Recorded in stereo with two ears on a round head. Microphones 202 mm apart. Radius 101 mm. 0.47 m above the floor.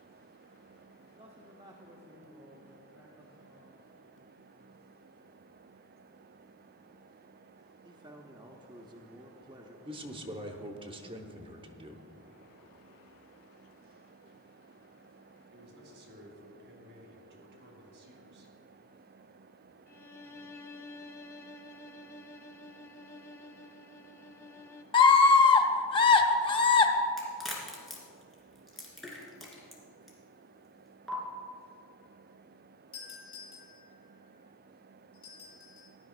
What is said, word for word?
He found in altruism more pleasure. This was what I hoped to strengthen her to do. It was necessary for Panamanian to return to the Cedars.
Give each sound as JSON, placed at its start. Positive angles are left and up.
{"t": 1.1, "sound": "a man speaking", "side_deg": -25, "distance_m": 1.0}
{"t": 7.8, "sound": "a man speaking", "side_deg": -20, "distance_m": 0.7}
{"t": 9.8, "sound": "a man speaking", "side_deg": -25, "distance_m": 0.8}
{"t": 15.5, "sound": "a man speaking", "side_deg": -50, "distance_m": 3.0}
{"t": 19.9, "sound": "a violin", "side_deg": 10, "distance_m": 0.7}
{"t": 24.9, "sound": "a scream", "side_deg": 25, "distance_m": 1.0}
{"t": 27.2, "sound": "a crack", "side_deg": 0, "distance_m": 2.0}
{"t": 32.9, "sound": "a doorbell", "side_deg": 25, "distance_m": 4.5}